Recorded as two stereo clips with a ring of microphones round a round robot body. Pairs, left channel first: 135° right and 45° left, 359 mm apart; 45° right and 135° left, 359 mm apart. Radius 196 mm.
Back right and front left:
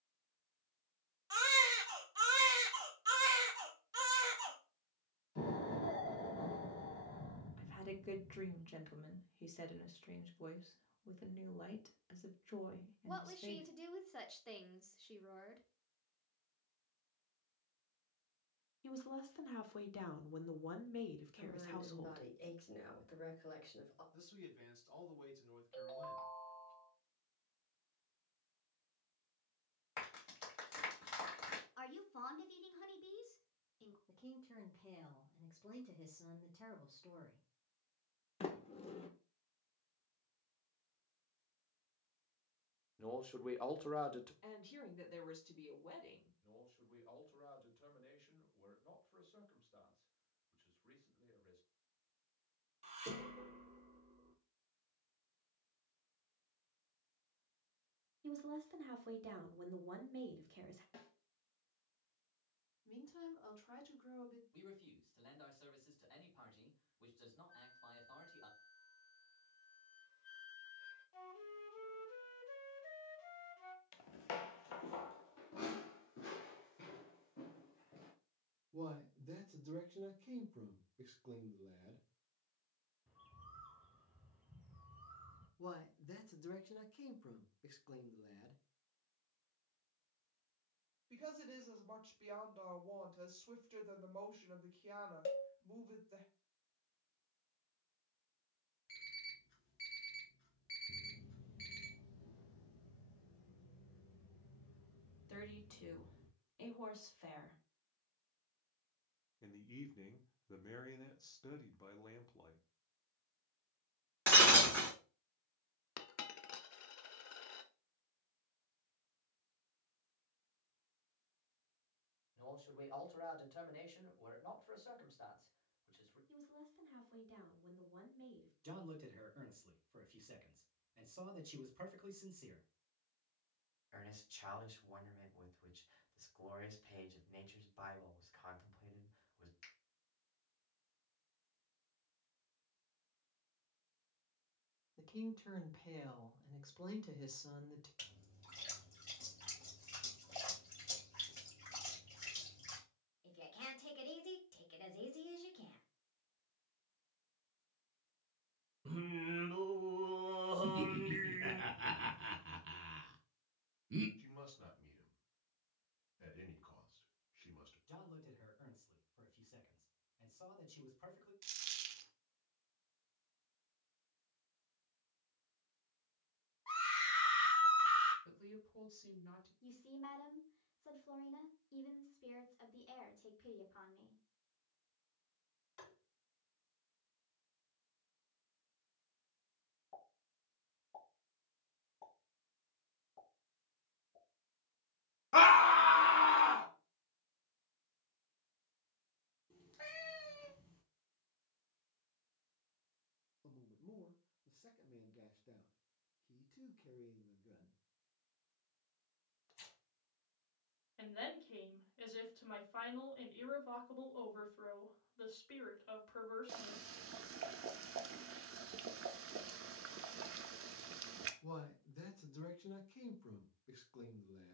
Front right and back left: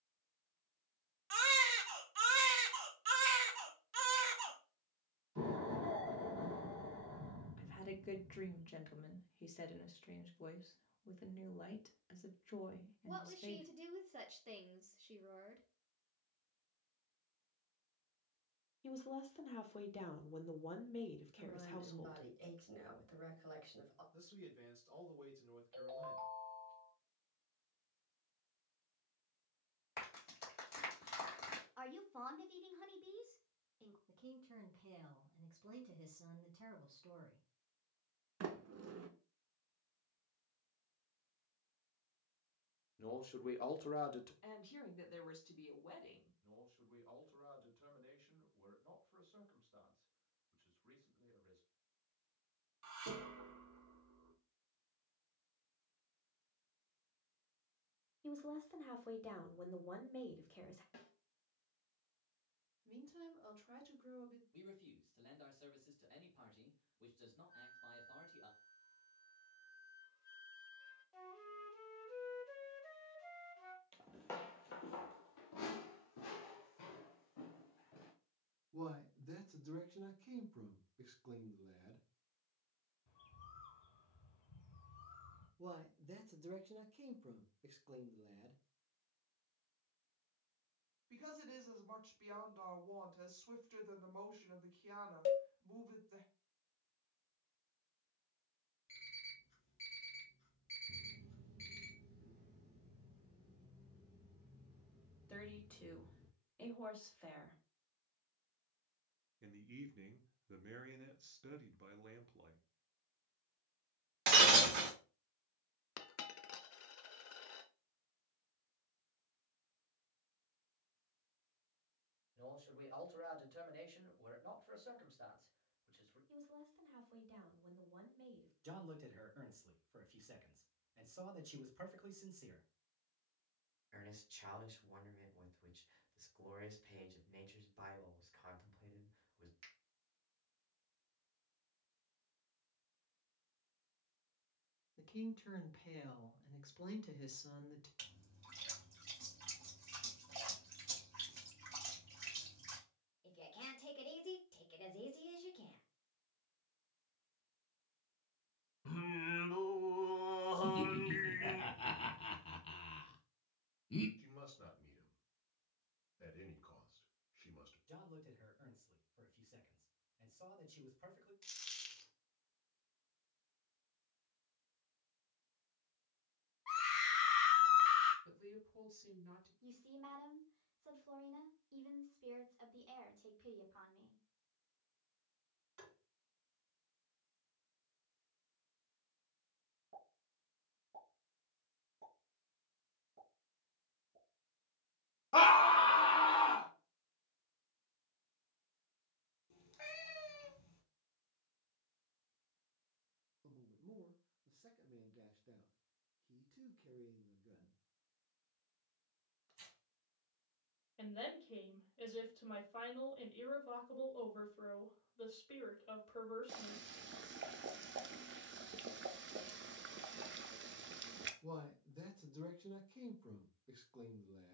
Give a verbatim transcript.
I've had a good dream, gentlemen, he said in a strange voice, with a new light, as of joy in What his was face. She to do with such things? She roared. He was less than halfway down when the one maid of Kara's Her household body aches now with the recollection of. Thus we advanced all the way to North Carolina. Are you fond of eating honeybees? In- the king turned pale and explained to his son the terrible story. Nor should we alter our det- And hearing that there was to be a wedding. Nor should we alter our determination were it not for a circumstance which has recently arisen. He was less than halfway down when the one maid of Kara's. Meantime, I'll try to grow a bit. We refuse to lend our services to any party which does not act by authority of. Why, that's the direction I came from, exclaimed the lad. Why, that's the direction I came from, exclaimed the lad. Because it is as much beyond our want as swifter than the motion of the Kiana moveth the. thirty-two. A Horse Fair. In the evening, the marionette studied by lamplight. Nor should we alter our determination were it not for a circumstance which is. Re- he was less than halfway down when the one maid. John looked at her earnestly for a few seconds and saw that she was perfectly sincere. Earnest, childish wonderment with which this glorious page of nature's Bible was contemplated was. The king turned pale and explained to his son that. T- if you can't take it easy, take it as easy as you can. She must not meet him. At any cost, she must. John looked at her earnestly for a few seconds and saw that she was perfectly. But Leopold seemed not to. You see, madam, said Florina, even the spirits of the air take pity upon me. Ah! A moment more, the second man dashed out, he too carrying a gun. And then came, as if to my final and irrevocable overthrow, the spirit of perverseness. Why, that's the direction I came from, exclaimed the lad.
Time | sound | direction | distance
1.3 | a baby crying | 125° left | 1.1 m
5.3 | an explosion | 175° left | 3 m
7.6 | a woman speaking | 90° right | 1.2 m
13.1 | a woman speaking | 140° left | 1.1 m
18.8 | a woman speaking | 110° right | 1.0 m
21.4 | a woman speaking | 160° left | 2.5 m
24.1 | a man speaking | 145° right | 3 m
25.7 | a ringtone | 140° left | 2.5 m
30.0 | a clap | 105° right | 2.5 m
31.8 | a woman speaking | 145° right | 1.4 m
34.1 | a woman speaking | 145° left | 1.2 m
38.4 | a sliding door | 160° left | 0.7 m
43.0 | a man speaking | 50° right | 0.8 m
44.4 | a woman speaking | 105° right | 2.5 m
46.4 | a man speaking | 165° left | 3.5 m
52.8 | dishes clattering | 115° left | 1.1 m
58.2 | a woman speaking | 35° left | 1.0 m
60.9 | a snare drum | 105° right | 2.5 m
62.9 | a woman speaking | 170° right | 1.9 m
64.5 | a man speaking | 160° right | 3 m
67.5 | a flute | 125° right | 3 m
71.1 | a flute | 135° right | 1.3 m
73.9 | footsteps | 155° right | 0.6 m
78.7 | a man speaking | 110° left | 1.2 m
83.1 | a bird | 40° right | 1.3 m
85.6 | a man speaking | 160° right | 1.0 m
91.1 | a woman speaking | 120° left | 2 m
95.2 | a cowbell | 75° right | 1.0 m
98.9 | an alarm clock | 120° right | 2.5 m
100.9 | footsteps | 160° left | 0.5 m
105.3 | a woman speaking | 130° right | 2 m
109.4 | a man speaking | 155° left | 0.9 m
114.3 | breaking glass | 140° left | 1.9 m
116.0 | a dropped coin | 90° right | 0.6 m
122.4 | a man speaking | 165° right | 3.5 m
126.3 | a woman speaking | 100° left | 2 m
128.6 | a man speaking | 100° left | 1.7 m
133.9 | a man speaking | 165° right | 3 m
139.6 | a finger snap | 160° left | 2 m
145.0 | a woman speaking | 65° right | 1.4 m
148.0 | a splash | 160° left | 3 m
153.2 | a woman speaking | 120° right | 2.5 m
158.8 | singing | 30° right | 1.0 m
160.6 | laughter | 20° left | 1.1 m
164.2 | a man speaking | 125° right | 3 m
167.9 | a man speaking | 160° right | 3.5 m
171.4 | a dropped coin | 45° left | 0.5 m
176.7 | a scream | 60° right | 2.5 m
178.2 | a woman speaking | 165° left | 4 m
179.6 | a woman speaking | 170° left | 3.5 m
185.8 | tapping | 175° right | 3 m
189.9 | a pop | 160° right | 1.5 m
195.3 | a scream | 110° right | 1.0 m
199.5 | a cat meowing | 50° right | 1.6 m
203.4 | a man speaking | 170° left | 1.1 m
209.5 | tearing paper | 170° right | 1.2 m
211.0 | a woman speaking | 115° right | 3 m
216.5 | boiling | 85° left | 0.5 m
221.4 | a man speaking | 150° right | 1.4 m